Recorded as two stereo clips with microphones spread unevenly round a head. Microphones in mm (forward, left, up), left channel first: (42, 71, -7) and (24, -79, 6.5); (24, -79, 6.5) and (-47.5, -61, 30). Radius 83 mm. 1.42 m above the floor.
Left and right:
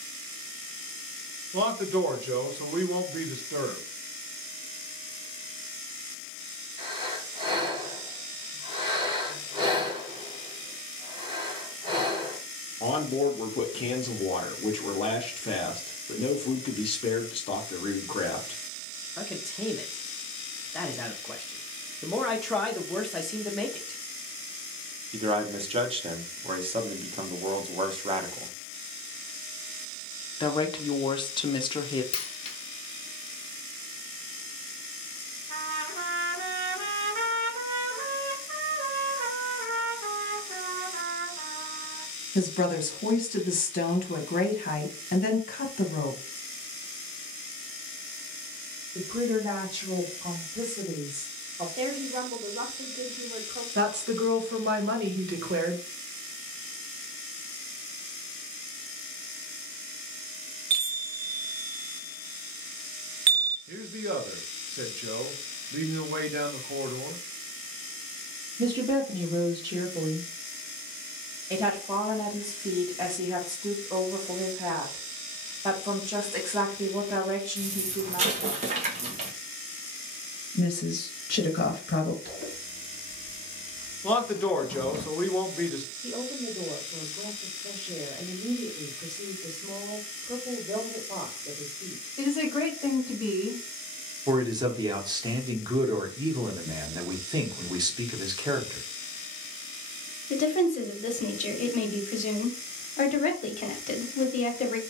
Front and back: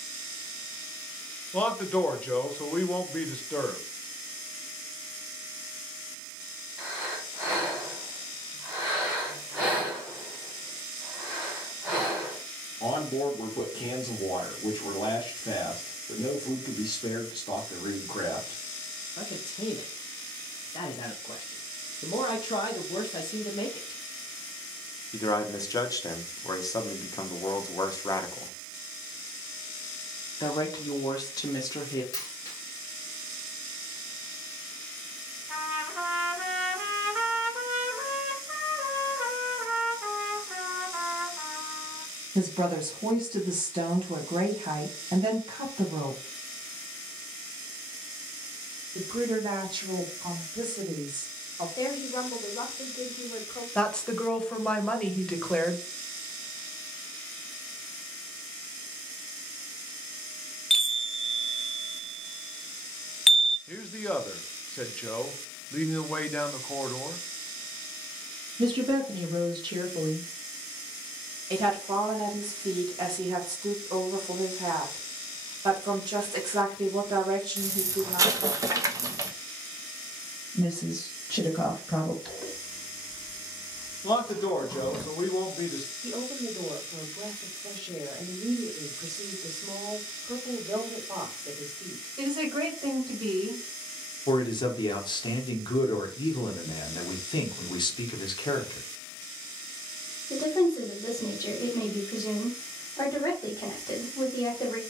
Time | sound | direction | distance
1.5 | a man speaking | 95° right | 0.9 m
6.8 | breathing | 150° right | 1.9 m
12.8 | a man speaking | 30° left | 0.7 m
19.2 | a man speaking | 5° right | 0.6 m
25.1 | a man speaking | 40° right | 0.7 m
30.4 | a woman speaking | 25° left | 0.6 m
32.1 | a dropped coin | 55° left | 1.0 m
35.5 | a trumpet | 140° right | 1.7 m
42.4 | a woman speaking | 130° left | 0.8 m
49.0 | a woman speaking | 170° right | 1.2 m
51.8 | a woman speaking | 40° right | 0.9 m
53.8 | a woman speaking | 90° right | 1.0 m
60.7 | a chime | 105° right | 0.5 m
63.7 | a man speaking | 80° right | 0.6 m
68.6 | a woman speaking | 165° right | 1.1 m
71.5 | a woman speaking | 170° right | 1.6 m
77.6 | an explosion | 150° right | 0.6 m
80.5 | a woman speaking | 55° left | 1.0 m
82.2 | a zipper | 130° right | 1.6 m
84.0 | a man speaking | 5° left | 0.7 m
86.0 | a woman speaking | 150° right | 1.4 m
92.2 | a woman speaking | 175° right | 1.6 m
94.3 | a man speaking | 30° right | 0.8 m
100.3 | a woman speaking | 45° left | 0.9 m